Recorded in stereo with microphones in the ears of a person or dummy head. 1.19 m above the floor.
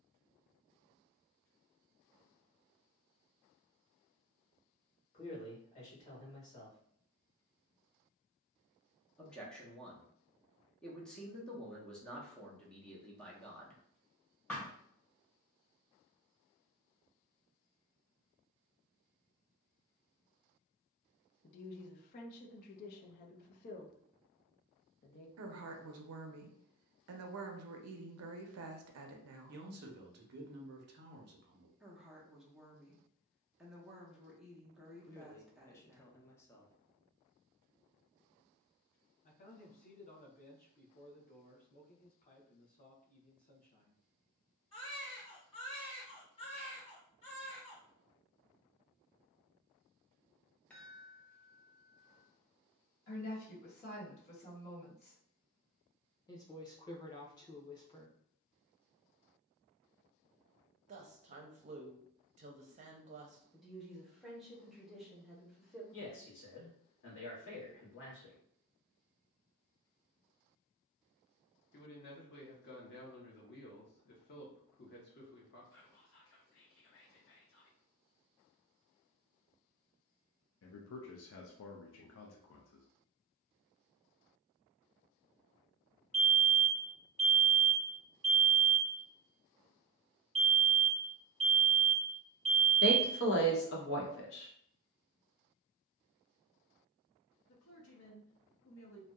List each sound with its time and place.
5.1 s a man speaking: 30° left (ahead or behind), 1.3 m
9.2 s a man speaking: 5° left (ahead or behind), 0.6 m
14.5 s a thud: 10° left (ahead or behind), 0.9 m
21.4 s a woman speaking: 40° left (ahead or behind), 0.5 m
25.4 s a woman speaking: 70° right (ahead or behind), 0.5 m
29.5 s a man speaking: 50° right (ahead or behind), 0.6 m
31.8 s a woman speaking: 5° right (ahead or behind), 0.7 m
35.0 s a man speaking: 15° left (ahead or behind), 0.6 m
39.2 s a man speaking: 35° left (ahead or behind), 0.7 m
44.7 s a baby crying: 30° left (ahead or behind), 1.3 m
50.7 s a chime: 10° left (ahead or behind), 0.6 m
53.1 s a woman speaking: 35° left (ahead or behind), 1.1 m
56.3 s a woman speaking: 20° left (ahead or behind), 0.6 m
60.9 s a woman speaking: 35° right (ahead or behind), 0.5 m
63.5 s a woman speaking: centre (ahead or behind), 0.7 m
65.9 s a man speaking: 60° left (ahead or behind), 1.1 m
71.7 s a man speaking: 50° left (ahead or behind), 0.9 m
75.7 s whispering: 65° left (ahead or behind), 0.9 m
80.6 s a man speaking: 60° left (ahead or behind), 0.5 m
86.1 s a fire alarm: 30° right (ahead or behind), 1.1 m
92.8 s a woman speaking: 60° left (ahead or behind), 0.8 m
97.5 s a woman speaking: 60° left (ahead or behind), 0.7 m